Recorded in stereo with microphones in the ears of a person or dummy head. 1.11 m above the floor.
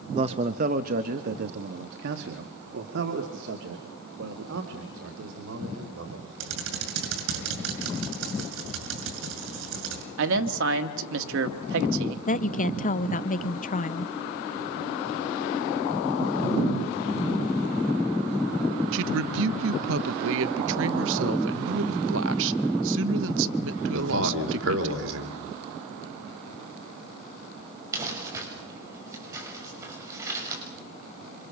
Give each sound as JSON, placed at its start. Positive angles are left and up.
{"t": 0.1, "sound": "a man speaking", "side_deg": -30, "distance_m": 0.8}
{"t": 6.4, "sound": "typing on a keyboard", "side_deg": -75, "distance_m": 6.5}
{"t": 10.2, "sound": "a man speaking", "side_deg": -70, "distance_m": 1.5}
{"t": 12.3, "sound": "a woman speaking", "side_deg": 40, "distance_m": 0.8}
{"t": 18.9, "sound": "a woman speaking", "side_deg": -70, "distance_m": 0.7}
{"t": 23.9, "sound": "a man speaking", "side_deg": -75, "distance_m": 3.5}
{"t": 27.9, "sound": "crumpling", "side_deg": -15, "distance_m": 7.0}